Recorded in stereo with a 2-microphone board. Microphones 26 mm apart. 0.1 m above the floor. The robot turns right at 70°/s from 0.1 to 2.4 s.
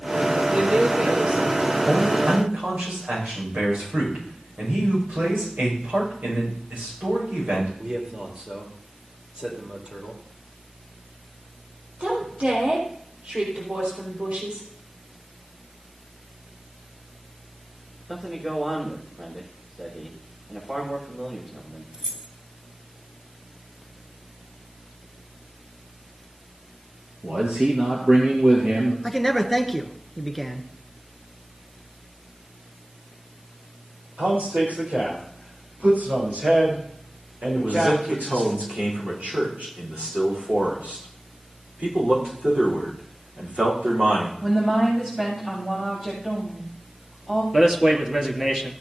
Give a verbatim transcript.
Only unconscious action bears fruit, and he who plays a part in an historic event... We have thought so, said the mud turtle. Don't dare! Shrieked a voice from the bushes. Something to go on with, Prendick, said he, in a far more familiar tone. Was he not bringing with him? I can never thank you, he began. Hans takes the cap, puts it on his head, and the Zipke tones came from a church in the still forest. People looked thitherward and felt their mind. When the mind is bent on one object only, all... Let us wait with resignation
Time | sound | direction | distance
0.5 | a woman speaking | 160° right | 3 m
1.9 | a man speaking | 135° right | 7 m
7.8 | a man speaking | 35° right (ahead or behind) | 3.5 m
12.0 | a woman speaking | 45° right (ahead or behind) | 4 m
18.1 | a man speaking | 30° right (ahead or behind) | 6.5 m
21.9 | keys jangling | 25° right (ahead or behind) | 0.9 m
27.2 | a man speaking | 50° right (ahead or behind) | 2 m
29.0 | a man speaking | 5° left (ahead or behind) | 1.1 m
34.2 | a man speaking | 70° right (ahead or behind) | 5 m
37.5 | a man speaking | 70° right (ahead or behind) | 5.5 m
44.4 | a woman speaking | 35° right (ahead or behind) | 7 m
47.5 | a man speaking | 20° right (ahead or behind) | 2 m